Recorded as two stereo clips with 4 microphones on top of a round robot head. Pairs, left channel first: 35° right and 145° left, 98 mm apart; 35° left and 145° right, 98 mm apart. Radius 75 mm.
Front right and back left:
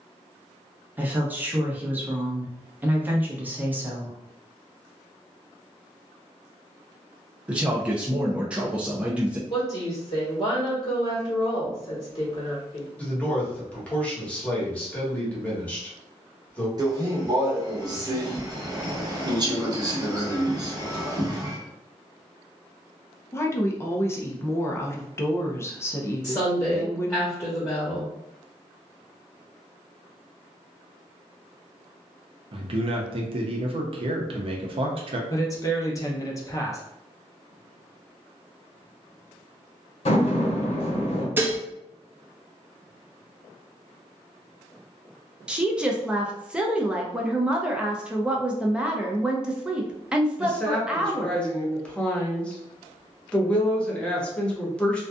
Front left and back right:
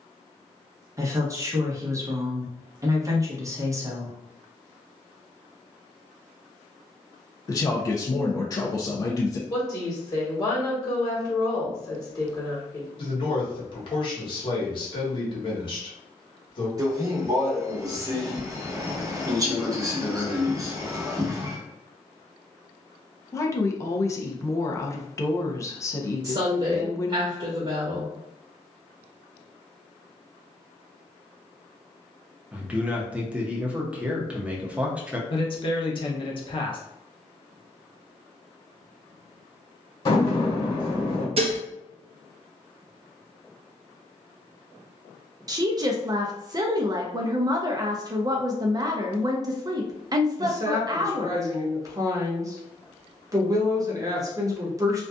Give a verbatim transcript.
I felt sure he was wrong, and I ventured to say so. The child gets more and more troublesome, I do think. What do you say? Why not go after all? Said Stepanakert. In the north, the proportion of slaves steadily diminished. Though Eu vim embora com você, não tinha acontecido nada disso. Why do we always eat more out of doors? Said Edith. Sunday, when... after the battle. I do not think that he ever cared to make a foxtrot. But it's barely ten minutes past. She just laughed silly-like when her mother asked her what was the matter and went to sleep and slept for hours. The sap was rising in the pines. The willows and aspens were bursting.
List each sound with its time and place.
1.0 s a woman speaking: 160° right, 0.8 m
7.5 s a man speaking: 75° left, 0.5 m
9.5 s a woman speaking: 5° right, 1.3 m
13.0 s a man speaking: 40° left, 1.3 m
16.8 s a man speaking: 175° left, 1.1 m
23.3 s a woman speaking: 5° left, 0.6 m
26.2 s a woman speaking: 110° right, 0.9 m
32.5 s a man speaking: 135° left, 0.7 m
35.3 s a man speaking: 20° left, 0.8 m
40.0 s a door slam: 15° right, 1.4 m
41.4 s dishes clattering: 145° right, 0.5 m
45.5 s a woman speaking: 140° right, 0.5 m
50.4 s a woman speaking: 110° right, 0.9 m